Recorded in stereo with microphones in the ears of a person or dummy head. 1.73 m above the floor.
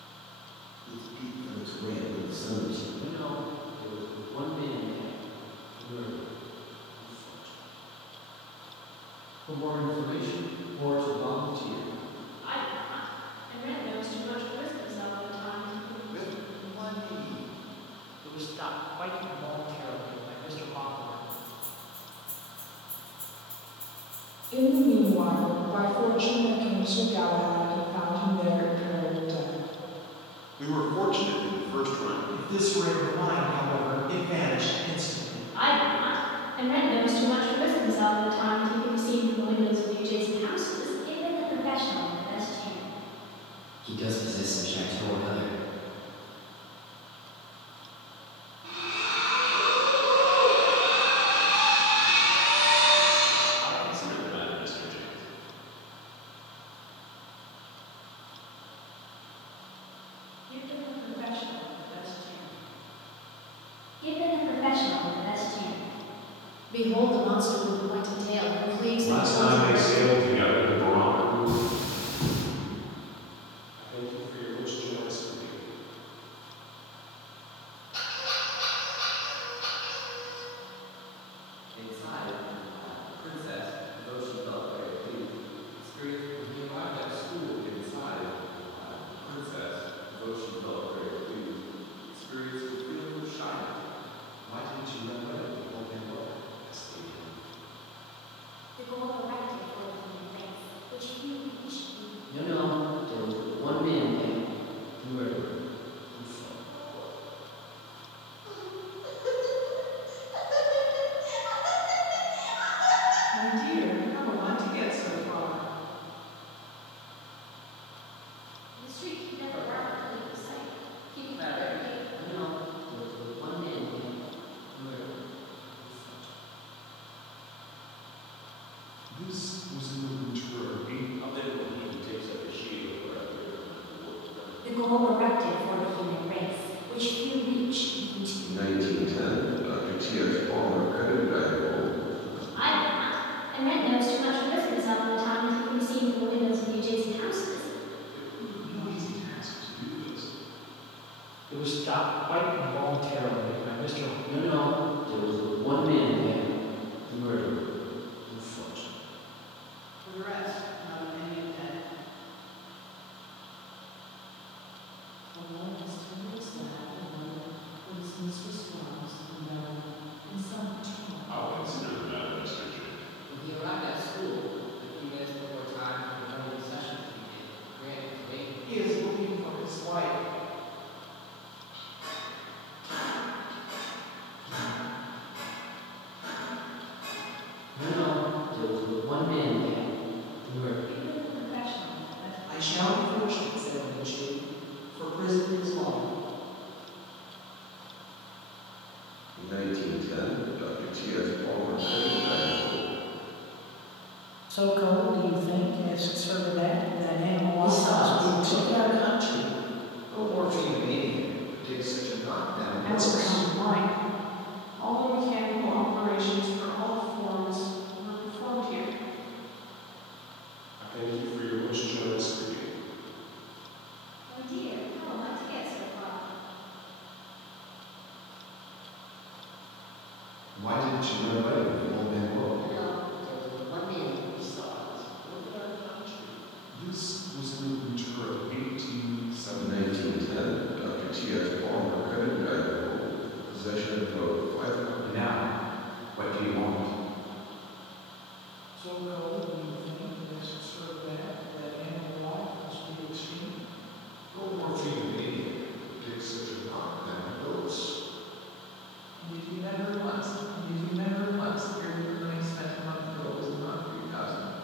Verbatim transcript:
It's people that's red with the sun. You know, there was one man murdered. For more information or to volunteer. I I read there was too much Christmas all the time. With money. It was stopped quite voluntarily by Mister Hawthorne. In the meanwhile, by fortune there came Sir Galahad and found him there prepared to death. We were fortunate in the first round. If this ray of mine, however, it vanished instantly. I did not. And read there was too much Christmas all the time to be seen from the windows of the adjacent houses. Even the professional in the best chair. He does possess some chateau or other. I'll consider the matter, Mister James. Given a professional in the best chair. Given a professional in the best chair. Behold the monster with the pointed tail and cleaves the last time they sailed together the barometer. I thank you for your wish to join us with me. Inside, the princess, though she felt very pleased, experienced when he arrived at school inside, the princess, though she felt very pleased, experienced a feeling of shyness. Why didn't you run away with the whole book? The gold erected for the face, which you reached. No, no, there was one man there, murdered. My dear, how am I to get so far? In the street, you never rapidly leave the sight. Keep that right. No, no, there was one man there, murdered. This was in the winter of eight. I'll never believe he takes up a shield or a the goal erected for the human race, which few reach even to. In nineteen ten, Doctor T S Palmer credited that goal. I did not. And read there was too much Christmas all the time that can be seen from the windows of the adjacent houses. It was no easy task to do this. It was stopped quite involuntarily by Mister No, no, there was one man there, murdered. For the rest, not an any intent. A long distance that with his mistress was unknown in some time. I'll consider the matter, Mister James. When he arrived at school, a few minutes before time for the morning session to begin, Grant was waiting. He is looking for his wife. No, no, there was one man there. I shall be fortunate, said Winchell, for prison is long. In nineteen ten, Doctor T S Palmer credited that. So cold, do you think, as it's sort of that, that animal was took our country? No morphine mania could take such a knockdown. That's what I'm like. All the mechanical operations for all forms were performed here. Thank you for your wish to join us for you. Oh dear, how am I to get so far? Why didn't you run away with the old man world? No, there was one man who saw us. Look at our country. This was in the winter of eighteen seventy. In nineteen ten, Doctor T S Palmer credited Idaho possession of both five hundred. Now, what do you want? So cold, do you think? Sort of that, that animal life must be extreme. No morphine mania takes such a knockdown dose. And if you never once, and if you never once hear the money spent among the girls and not for your cousin,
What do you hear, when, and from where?
0.9 s a man speaking: 25° right (ahead or behind), 0.6 m
2.9 s a woman speaking: 25° left (ahead or behind), 0.9 m
9.5 s a man speaking: 30° left (ahead or behind), 1.0 m
12.4 s a woman speaking: 50° left (ahead or behind), 1.7 m
16.1 s a man speaking: 55° left (ahead or behind), 0.6 m
18.2 s a man speaking: centre (ahead or behind), 0.6 m
21.3 s keys jangling: 45° left (ahead or behind), 1.3 m
24.5 s a woman speaking: centre (ahead or behind), 1.4 m
30.6 s a man speaking: centre (ahead or behind), 0.6 m
32.3 s a man speaking: 30° right (ahead or behind), 0.7 m
35.5 s a woman speaking: 40° left (ahead or behind), 2.0 m
41.0 s a woman speaking: 15° right (ahead or behind), 1.1 m
43.8 s a man speaking: 10° right (ahead or behind), 0.9 m
48.6 s a splash: 45° right (ahead or behind), 0.8 m
53.6 s a man speaking: 75° left (ahead or behind), 0.8 m
60.5 s a woman speaking: 55° right (ahead or behind), 0.6 m
64.0 s a woman speaking: 65° left (ahead or behind), 1.3 m
66.7 s a woman speaking: 50° left (ahead or behind), 0.6 m
69.0 s a man speaking: 40° left (ahead or behind), 1.8 m
71.5 s cutlery clinking: 15° left (ahead or behind), 1.2 m
73.8 s a man speaking: 55° left (ahead or behind), 1.5 m
77.9 s a squeak: 35° left (ahead or behind), 1.6 m
81.7 s a man speaking: 65° right (ahead or behind), 1.0 m
86.3 s a man speaking: centre (ahead or behind), 0.8 m
87.6 s a man speaking: 55° right (ahead or behind), 0.7 m
94.4 s a man speaking: 55° left (ahead or behind), 1.7 m
98.8 s a woman speaking: 60° left (ahead or behind), 0.9 m
102.3 s a woman speaking: 45° left (ahead or behind), 1.1 m
106.7 s laughter: 65° left (ahead or behind), 0.9 m
113.3 s a woman speaking: 55° left (ahead or behind), 1.7 m
118.8 s a woman speaking: 65° left (ahead or behind), 1.1 m
122.1 s a woman speaking: 80° left, 1.1 m
129.1 s a man speaking: 5° left (ahead or behind), 0.7 m
131.2 s a man speaking: 60° left (ahead or behind), 1.1 m
134.6 s a woman speaking: 40° right (ahead or behind), 0.8 m
138.4 s a man speaking: 15° left (ahead or behind), 0.8 m
142.6 s a woman speaking: 25° right (ahead or behind), 0.9 m
148.1 s a man speaking: 25° left (ahead or behind), 1.6 m
151.5 s a man speaking: 35° left (ahead or behind), 1.2 m
154.2 s a woman speaking: 55° left (ahead or behind), 1.7 m
160.1 s a man speaking: 10° left (ahead or behind), 1.2 m
165.3 s a woman speaking: 55° left (ahead or behind), 2.0 m
171.3 s a man speaking: 35° right (ahead or behind), 0.5 m
173.3 s a man speaking: 50° left (ahead or behind), 1.9 m
178.7 s a woman speaking: 5° left (ahead or behind), 1.5 m
181.7 s a squeak: 40° left (ahead or behind), 2.0 m
187.7 s a woman speaking: 65° right (ahead or behind), 1.1 m
190.8 s a woman speaking: 70° left (ahead or behind), 1.1 m
192.5 s a woman speaking: centre (ahead or behind), 0.6 m
199.4 s a man speaking: 60° left (ahead or behind), 0.8 m
201.8 s a buzzer: 35° left (ahead or behind), 1.4 m
204.5 s a man speaking: 65° left (ahead or behind), 0.5 m
207.6 s a woman speaking: 50° right (ahead or behind), 1.1 m
210.1 s a man speaking: centre (ahead or behind), 0.9 m
212.8 s a woman speaking: centre (ahead or behind), 0.6 m
214.8 s a woman speaking: 55° left (ahead or behind), 1.9 m
220.8 s a man speaking: 10° right (ahead or behind), 0.6 m
224.3 s a woman speaking: 35° left (ahead or behind), 1.7 m
230.6 s a man speaking: 45° right (ahead or behind), 0.7 m
232.6 s a woman speaking: 50° left (ahead or behind), 1.3 m
234.3 s a woman speaking: 10° left (ahead or behind), 0.8 m
236.7 s a man speaking: 10° left (ahead or behind), 0.8 m
239.6 s a man speaking: centre (ahead or behind), 1.3 m
245.0 s a man speaking: 65° right (ahead or behind), 0.7 m
248.8 s a man speaking: 50° left (ahead or behind), 1.0 m
254.3 s a man speaking: 60° right (ahead or behind), 1.1 m
259.1 s a woman speaking: 50° left (ahead or behind), 1.7 m
260.5 s a woman speaking: 25° left (ahead or behind), 1.6 m